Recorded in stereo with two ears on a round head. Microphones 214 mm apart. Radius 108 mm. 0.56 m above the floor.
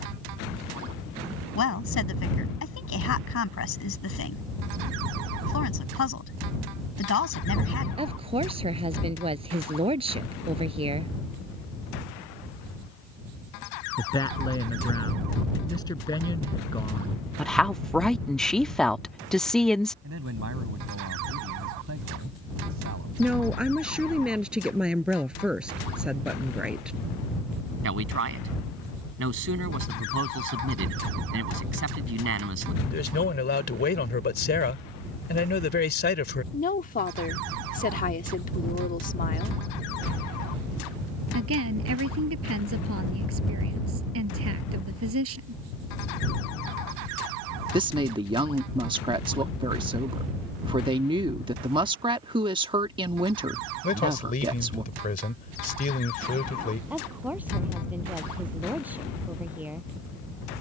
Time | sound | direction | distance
1.6 | a woman speaking | 65° left (ahead or behind) | ?
8.0 | a woman speaking | 25° right (ahead or behind) | ?
14.0 | a man speaking | 20° left (ahead or behind) | ?
17.4 | a woman speaking | 5° left (ahead or behind) | ?
20.0 | a man speaking | 60° right (ahead or behind) | ?
23.2 | a woman speaking | 5° right (ahead or behind) | ?
27.8 | a man speaking | 55° right (ahead or behind) | ?
32.8 | a man speaking | 45° left (ahead or behind) | ?
36.5 | a woman speaking | 35° left (ahead or behind) | ?
41.3 | a woman speaking | 60° right (ahead or behind) | ?
47.7 | a woman speaking | 20° right (ahead or behind) | ?
53.8 | a man speaking | 35° left (ahead or behind) | ?
56.9 | a woman speaking | 5° right (ahead or behind) | ?